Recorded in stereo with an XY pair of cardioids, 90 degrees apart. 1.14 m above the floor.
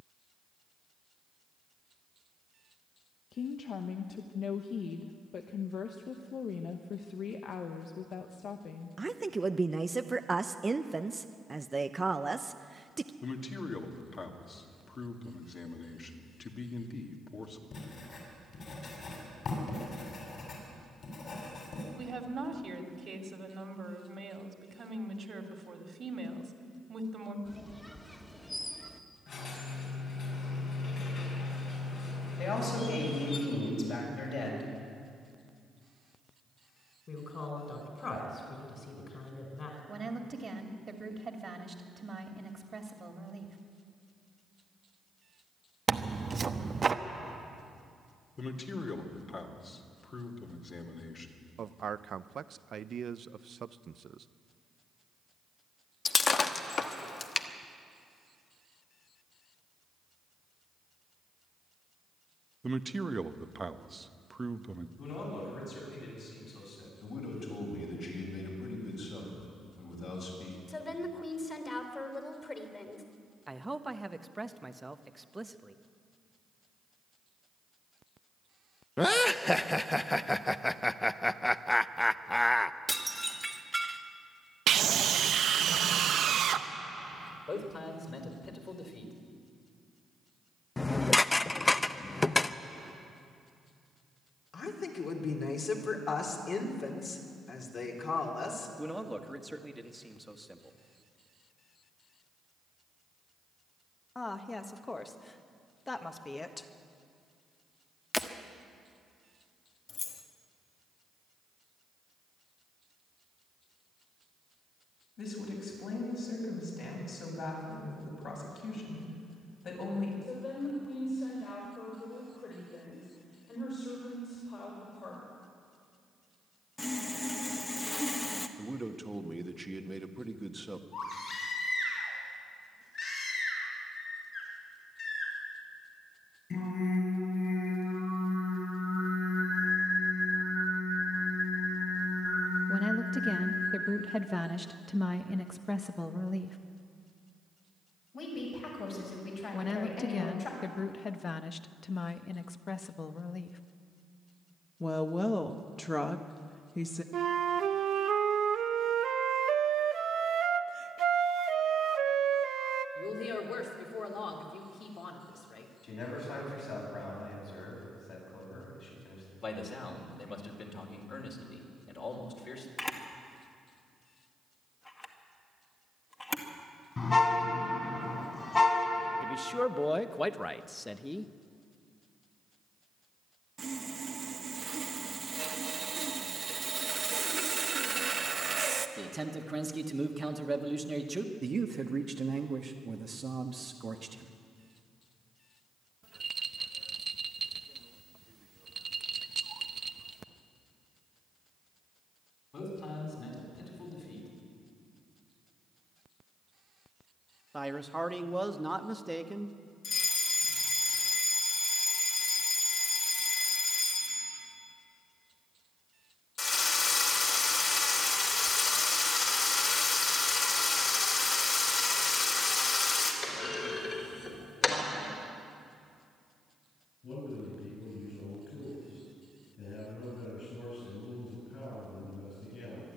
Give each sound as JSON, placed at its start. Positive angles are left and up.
{"t": 3.3, "sound": "a woman speaking", "azimuth_deg": 65, "distance_m": 1.0}
{"t": 9.0, "sound": "a woman speaking", "azimuth_deg": -25, "distance_m": 0.7}
{"t": 13.2, "sound": "a man speaking", "azimuth_deg": 50, "distance_m": 2.5}
{"t": 17.7, "sound": "writing", "azimuth_deg": 60, "distance_m": 7.5}
{"t": 22.0, "sound": "a woman speaking", "azimuth_deg": -50, "distance_m": 2.5}
{"t": 27.4, "sound": "a squeak", "azimuth_deg": 10, "distance_m": 1.9}
{"t": 29.3, "sound": "a squeak", "azimuth_deg": 70, "distance_m": 6.0}
{"t": 32.4, "sound": "a man speaking", "azimuth_deg": 65, "distance_m": 7.5}
{"t": 37.1, "sound": "a woman speaking", "azimuth_deg": 50, "distance_m": 5.5}
{"t": 39.9, "sound": "a woman speaking", "azimuth_deg": -45, "distance_m": 2.5}
{"t": 45.9, "sound": "tearing paper", "azimuth_deg": -40, "distance_m": 1.1}
{"t": 48.4, "sound": "a man speaking", "azimuth_deg": 50, "distance_m": 2.5}
{"t": 51.6, "sound": "a man speaking", "azimuth_deg": -60, "distance_m": 0.6}
{"t": 56.0, "sound": "breaking glass", "azimuth_deg": 50, "distance_m": 1.1}
{"t": 62.6, "sound": "a man speaking", "azimuth_deg": -30, "distance_m": 1.0}
{"t": 65.0, "sound": "a man speaking", "azimuth_deg": 65, "distance_m": 10.0}
{"t": 67.0, "sound": "a man speaking", "azimuth_deg": 65, "distance_m": 7.5}
{"t": 70.7, "sound": "a woman speaking", "azimuth_deg": 35, "distance_m": 3.5}
{"t": 73.5, "sound": "a man speaking", "azimuth_deg": -15, "distance_m": 1.1}
{"t": 79.0, "sound": "laughter", "azimuth_deg": 10, "distance_m": 0.7}
{"t": 82.9, "sound": "dishes clattering", "azimuth_deg": -5, "distance_m": 1.9}
{"t": 84.7, "sound": "a scream", "azimuth_deg": -70, "distance_m": 0.9}
{"t": 87.5, "sound": "a man speaking", "azimuth_deg": 45, "distance_m": 4.5}
{"t": 90.8, "sound": "dishes clattering", "azimuth_deg": 25, "distance_m": 0.6}
{"t": 94.5, "sound": "a woman speaking", "azimuth_deg": 55, "distance_m": 3.5}
{"t": 98.8, "sound": "a man speaking", "azimuth_deg": -5, "distance_m": 1.8}
{"t": 104.2, "sound": "a woman speaking", "azimuth_deg": 25, "distance_m": 1.6}
{"t": 108.1, "sound": "breaking glass", "azimuth_deg": 15, "distance_m": 1.3}
{"t": 109.9, "sound": "keys jangling", "azimuth_deg": 60, "distance_m": 1.7}
{"t": 115.2, "sound": "a woman speaking", "azimuth_deg": 70, "distance_m": 7.5}
{"t": 120.2, "sound": "a woman speaking", "azimuth_deg": 50, "distance_m": 5.5}
{"t": 126.8, "sound": "sawing", "azimuth_deg": 20, "distance_m": 1.4}
{"t": 128.6, "sound": "a man speaking", "azimuth_deg": -20, "distance_m": 1.4}
{"t": 130.9, "sound": "a baby crying", "azimuth_deg": 70, "distance_m": 7.0}
{"t": 136.5, "sound": "singing", "azimuth_deg": 50, "distance_m": 7.5}
{"t": 142.7, "sound": "a woman speaking", "azimuth_deg": 10, "distance_m": 1.1}
{"t": 148.1, "sound": "a woman speaking", "azimuth_deg": 65, "distance_m": 5.5}
{"t": 149.5, "sound": "a woman speaking", "azimuth_deg": 45, "distance_m": 1.0}
{"t": 154.8, "sound": "a woman speaking", "azimuth_deg": 15, "distance_m": 1.0}
{"t": 157.1, "sound": "a flute", "azimuth_deg": -65, "distance_m": 0.8}
{"t": 162.9, "sound": "a woman speaking", "azimuth_deg": 70, "distance_m": 3.5}
{"t": 165.8, "sound": "a man speaking", "azimuth_deg": 70, "distance_m": 9.5}
{"t": 169.4, "sound": "a man speaking", "azimuth_deg": 55, "distance_m": 4.5}
{"t": 172.8, "sound": "a camera shutter", "azimuth_deg": 20, "distance_m": 2.0}
{"t": 177.0, "sound": "a car horn", "azimuth_deg": 35, "distance_m": 4.0}
{"t": 179.2, "sound": "a man speaking", "azimuth_deg": 15, "distance_m": 0.9}
{"t": 183.6, "sound": "sawing", "azimuth_deg": -40, "distance_m": 1.1}
{"t": 189.0, "sound": "a man speaking", "azimuth_deg": -20, "distance_m": 1.6}
{"t": 191.4, "sound": "a man speaking", "azimuth_deg": -45, "distance_m": 1.3}
{"t": 196.0, "sound": "a rattle", "azimuth_deg": -35, "distance_m": 0.9}
{"t": 202.5, "sound": "a man speaking", "azimuth_deg": 60, "distance_m": 8.0}
{"t": 207.5, "sound": "a man speaking", "azimuth_deg": -10, "distance_m": 1.3}
{"t": 209.8, "sound": "a fire alarm", "azimuth_deg": 65, "distance_m": 4.5}
{"t": 216.4, "sound": "a drill", "azimuth_deg": 45, "distance_m": 3.5}
{"t": 223.2, "sound": "a clunk", "azimuth_deg": 40, "distance_m": 4.0}
{"t": 227.0, "sound": "a man speaking", "azimuth_deg": 55, "distance_m": 9.0}